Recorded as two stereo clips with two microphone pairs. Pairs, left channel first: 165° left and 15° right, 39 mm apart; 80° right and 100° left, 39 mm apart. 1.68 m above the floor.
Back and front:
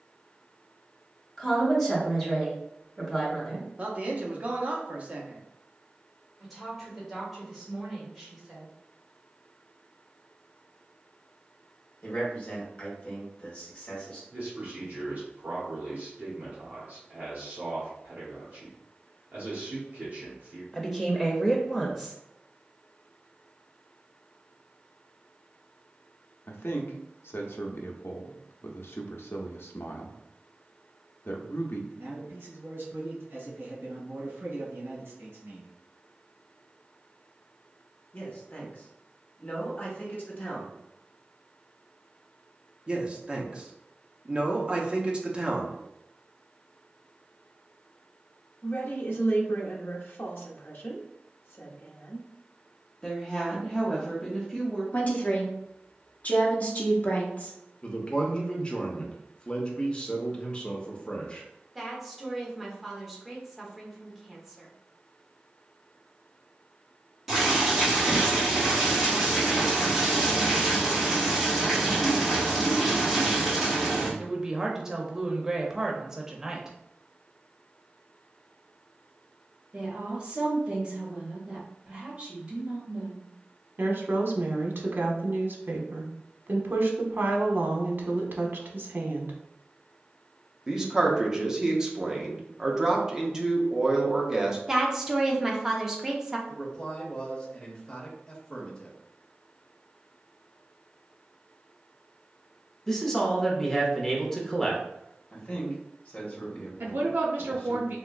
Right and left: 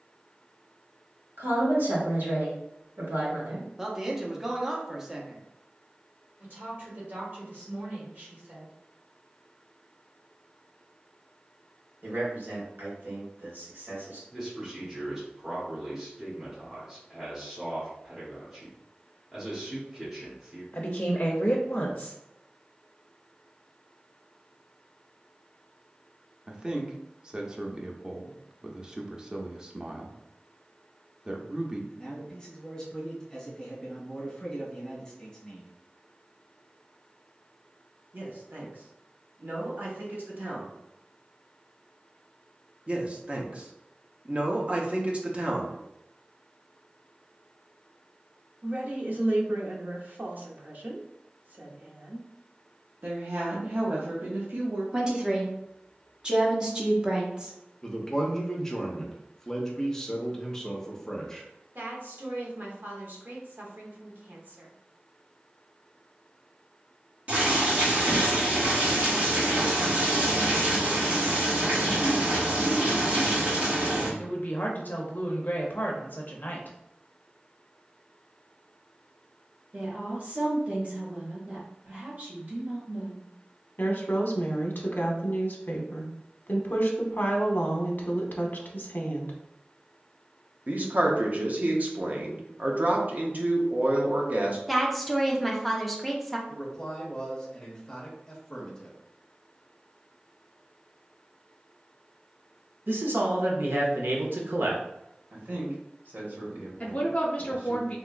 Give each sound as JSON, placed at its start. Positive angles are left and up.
{"t": 1.4, "sound": "a woman speaking", "azimuth_deg": 85, "distance_m": 1.8}
{"t": 3.8, "sound": "a man speaking", "azimuth_deg": 25, "distance_m": 0.7}
{"t": 6.4, "sound": "a woman speaking", "azimuth_deg": 75, "distance_m": 1.9}
{"t": 12.0, "sound": "a man speaking", "azimuth_deg": 115, "distance_m": 1.5}
{"t": 14.3, "sound": "a man speaking", "azimuth_deg": 20, "distance_m": 1.2}
{"t": 20.7, "sound": "a woman speaking", "azimuth_deg": -110, "distance_m": 0.5}
{"t": 26.5, "sound": "a man speaking", "azimuth_deg": 170, "distance_m": 0.6}
{"t": 31.9, "sound": "a man speaking", "azimuth_deg": -10, "distance_m": 1.7}
{"t": 38.1, "sound": "a man speaking", "azimuth_deg": 125, "distance_m": 1.4}
{"t": 42.9, "sound": "a man speaking", "azimuth_deg": 45, "distance_m": 0.8}
{"t": 48.6, "sound": "a woman speaking", "azimuth_deg": 140, "distance_m": 0.8}
{"t": 53.0, "sound": "a woman speaking", "azimuth_deg": 90, "distance_m": 0.6}
{"t": 54.9, "sound": "a woman speaking", "azimuth_deg": 155, "distance_m": 0.7}
{"t": 57.8, "sound": "a man speaking", "azimuth_deg": -145, "distance_m": 0.6}
{"t": 61.8, "sound": "a woman speaking", "azimuth_deg": 70, "distance_m": 1.1}
{"t": 67.3, "sound": "boiling", "azimuth_deg": 60, "distance_m": 1.6}
{"t": 74.2, "sound": "a woman speaking", "azimuth_deg": -80, "distance_m": 0.5}
{"t": 79.7, "sound": "a woman speaking", "azimuth_deg": 50, "distance_m": 1.6}
{"t": 83.8, "sound": "a woman speaking", "azimuth_deg": -45, "distance_m": 0.7}
{"t": 90.7, "sound": "a man speaking", "azimuth_deg": 55, "distance_m": 0.8}
{"t": 94.7, "sound": "a woman speaking", "azimuth_deg": 5, "distance_m": 0.6}
{"t": 96.5, "sound": "a man speaking", "azimuth_deg": -135, "distance_m": 0.7}
{"t": 102.9, "sound": "a man speaking", "azimuth_deg": 85, "distance_m": 0.7}
{"t": 105.3, "sound": "a man speaking", "azimuth_deg": 125, "distance_m": 1.3}
{"t": 106.8, "sound": "a woman speaking", "azimuth_deg": -20, "distance_m": 0.6}